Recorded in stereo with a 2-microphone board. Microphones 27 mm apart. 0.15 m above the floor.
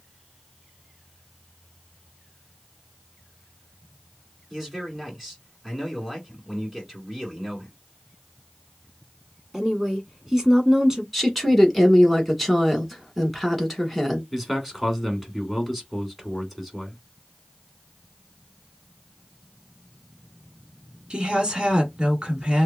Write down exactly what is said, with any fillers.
He is very nice. I know you'll like him when you get to really know him. Anyway, he's not known to... She treated Emmy like a child and patted her head. These facts caused them to be well disposed towards his wife. He has had no companion.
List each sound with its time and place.
4.5 s a man speaking: 15° right (ahead or behind), 1.6 m
9.5 s a woman speaking: 15° right (ahead or behind), 1.1 m
11.1 s a woman speaking: centre (ahead or behind), 1.1 m
14.3 s a man speaking: 5° right (ahead or behind), 1.2 m
21.1 s a woman speaking: 30° right (ahead or behind), 1.2 m